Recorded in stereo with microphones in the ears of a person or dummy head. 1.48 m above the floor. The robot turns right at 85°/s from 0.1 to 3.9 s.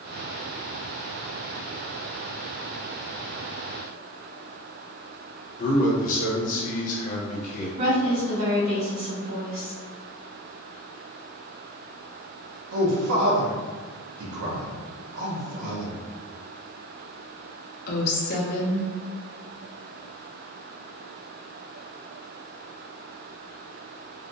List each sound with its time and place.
5.6 s a man speaking: 45° left (ahead or behind), 1.1 m
7.8 s a woman speaking: 45° right (ahead or behind), 1.4 m
12.7 s a man speaking: 75° right (ahead or behind), 0.8 m
17.9 s a woman speaking: 55° left (ahead or behind), 0.7 m